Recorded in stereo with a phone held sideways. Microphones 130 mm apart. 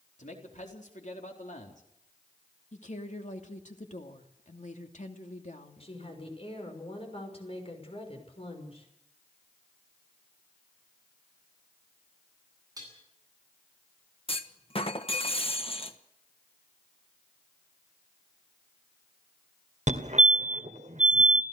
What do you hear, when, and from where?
0.2 s a man speaking: 70° left (ahead or behind), 4 m
2.7 s a woman speaking: 70° left (ahead or behind), 2.5 m
5.8 s a woman speaking: 45° left (ahead or behind), 6 m
12.8 s dishes clattering: 30° right (ahead or behind), 9.5 m
14.3 s a clunk: 45° left (ahead or behind), 1.5 m
19.9 s a fire alarm: 65° right (ahead or behind), 2 m